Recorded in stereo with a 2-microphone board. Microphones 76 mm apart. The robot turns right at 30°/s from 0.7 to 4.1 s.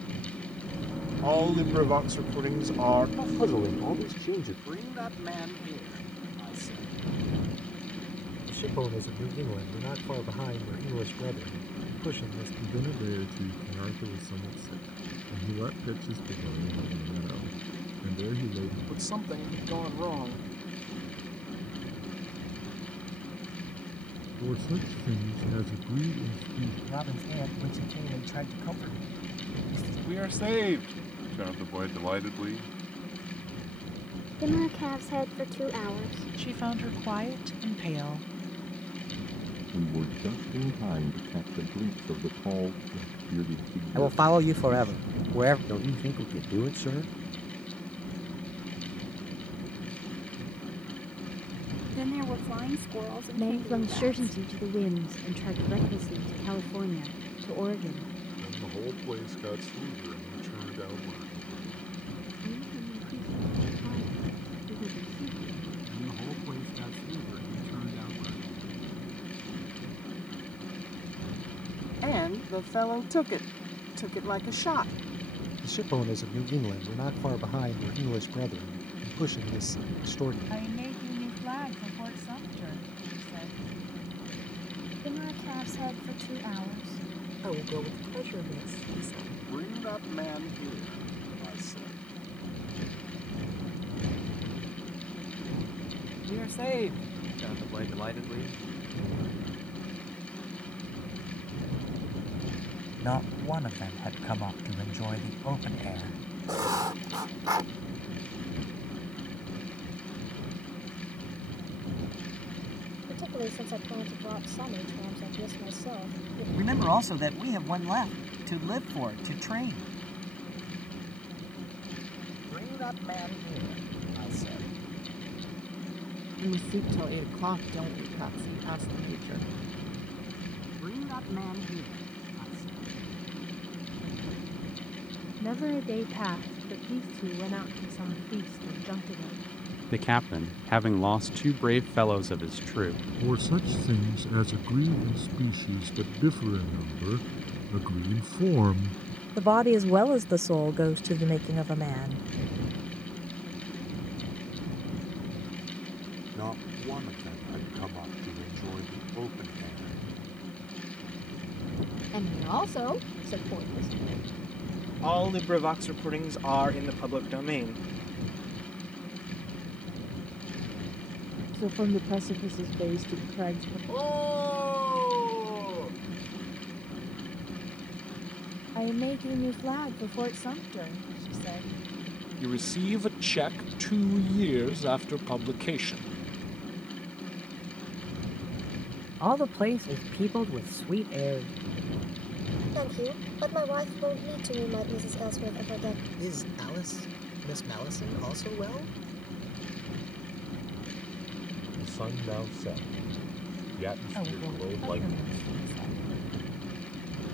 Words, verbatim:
All LibriVox recordings are puzzling. Always change it. Bring that man here, I said. The ship owners of New England were not far behind their English brethren, pushing this. Within a day or two, King Arthur was somewhat sick, and he let pitch his pavilion in the meadow, and there he lay. But something had gone wrong. For such things as a greed and speed. Robin's aunt, when she came and tried to comfort him. We are saved, shouted the boy delightedly. Been on a calf's head for two hours. She found her quiet and pale. We were just in time to catch a glimpse of the tall, bearded figure. I will follow you forever, wherever. Don't you think we could do it, sir? Then there were flying squirrels and men flung certainty to the winds and trekked recklessly to California, to Oregon. Then the whole place got smoother and we turned outward. And the whole place got smoother and we turned outward. And the fellow took it. Took it like a shot. The ship owners of New England were not far behind their English brethren in pushing this extraordinary. I made you a new flag for Fort Sumter, she said. Been on a calf's head for two hours. I will go with pleasure, miss, he said. Bring that man here, I said. We are saved, shouted the boy delightedly. Not one of them had come up to enjoy the open air. Particularly since I plan to drop summer trams like this myself. Remember also that we have one left to live for, to train. Bring that man here, I said. We must sleep till eight o'clock, don't we, Patsy? asked the major. Bring that man here, I said. Never a day passed but these two went out to some feast or junket. The captain, having lost two brave fellows of his troop. For such things as agree in species but differ in number, agree in form. The body as well as the soul goes to the making of a man. Not one of them had come up to enjoy the open air. And me also, said Porthos. All LibriVox recordings are in the public domain. So from the precipice's base to the crags. Oh! I am making a new flag for Fort Sumter, she said. You receive a check two years after publication. All the place is peopled with sweet airs. Thank you, but my wife won't need to remind Missus Ellsworth of her death. Is Alice, Miss Mallison, also well? The sun now set. The atmosphere glowed like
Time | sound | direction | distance
1.2 | a man speaking | 125° right | ?
3.2 | a man speaking | 55° left (ahead or behind) | ?
4.7 | a man speaking | centre (ahead or behind) | ?
8.5 | a man speaking | 30° left (ahead or behind) | ?
12.6 | a man speaking | 80° right | ?
18.9 | a woman speaking | 70° right (ahead or behind) | ?
24.4 | a man speaking | 85° right | ?
26.9 | a man speaking | 50° left (ahead or behind) | ?
30.1 | a man speaking | 20° right (ahead or behind) | ?
34.4 | a woman speaking | 5° right (ahead or behind) | ?
36.4 | a woman speaking | 10° right (ahead or behind) | ?
39.7 | a man speaking | 45° right (ahead or behind) | ?
44.0 | a man speaking | 50° right (ahead or behind) | ?
45.7 | a man speaking | 30° left (ahead or behind) | ?
52.0 | a woman speaking | 25° right (ahead or behind) | ?
53.4 | a woman speaking | 10° left (ahead or behind) | ?
58.4 | a man speaking | centre (ahead or behind) | ?
62.4 | a woman speaking | 10° right (ahead or behind) | ?
65.9 | a man speaking | 25° right (ahead or behind) | ?
72.0 | a woman speaking | 60° left (ahead or behind) | ?
75.6 | a man speaking | 60° left (ahead or behind) | ?
80.5 | a woman speaking | 15° right (ahead or behind) | ?
85.0 | a woman speaking | 50° right (ahead or behind) | ?
87.4 | a woman speaking | 30° right (ahead or behind) | ?
89.5 | a man speaking | 50° left (ahead or behind) | ?
96.3 | a man speaking | 25° left (ahead or behind) | ?
103.0 | a man speaking | 40° left (ahead or behind) | ?
106.5 | writing | 60° right (ahead or behind) | ?
113.1 | a woman speaking | 80° right | ?
116.6 | a man speaking | 45° right (ahead or behind) | ?
122.5 | a man speaking | 50° left (ahead or behind) | ?
126.4 | a woman speaking | 90° right | ?
130.8 | a man speaking | 5° left (ahead or behind) | ?
135.4 | a woman speaking | 15° left (ahead or behind) | ?
139.9 | a man speaking | 10° left (ahead or behind) | ?
143.2 | a man speaking | 85° right | ?
149.4 | a woman speaking | 40° right (ahead or behind) | ?
156.3 | a man speaking | 75° right (ahead or behind) | ?
162.1 | a woman speaking | 80° left | ?
165.0 | a man speaking | 10° left (ahead or behind) | ?
171.5 | a woman speaking | 40° right (ahead or behind) | ?
173.9 | a shout | 25° left (ahead or behind) | ?
178.8 | a woman speaking | 65° left (ahead or behind) | ?
182.4 | a man speaking | 10° left (ahead or behind) | ?
189.2 | a man speaking | 30° right (ahead or behind) | ?
192.8 | a woman speaking | 85° right | ?
196.2 | a man speaking | 70° left (ahead or behind) | ?
201.8 | a man speaking | 5° right (ahead or behind) | ?
204.1 | a woman speaking | 20° left (ahead or behind) | ?